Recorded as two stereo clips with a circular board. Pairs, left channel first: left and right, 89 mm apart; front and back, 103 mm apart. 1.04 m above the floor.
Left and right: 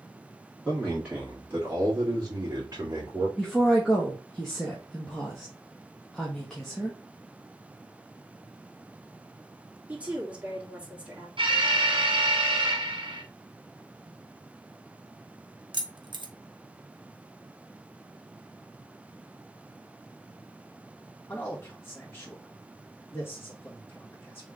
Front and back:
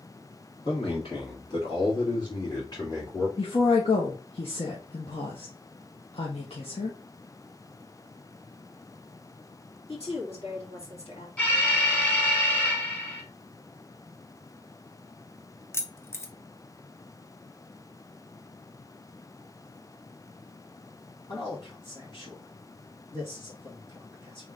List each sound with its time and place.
0.7 s a man speaking: 5° right, 2.5 m; by 3.3 s 50° right, 1.9 m
3.4 s a woman speaking: 5° left, 1.0 m
9.9 s a woman speaking: 15° right, 2 m
11.4 s an alarm: 75° right, 1.6 m
15.7 s keys jangling: 65° right, 0.8 m
21.3 s a man speaking: 30° left, 1.6 m